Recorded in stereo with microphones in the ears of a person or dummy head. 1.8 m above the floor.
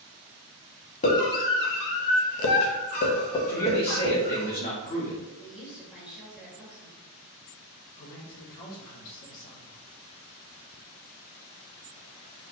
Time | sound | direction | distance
1.0 | a scream | 45° left (ahead or behind) | 1.1 m
3.5 | a man speaking | 45° left (ahead or behind) | 1.3 m
5.4 | a woman speaking | 10° right (ahead or behind) | 1.5 m
8.0 | a man speaking | 60° left (ahead or behind) | 1.2 m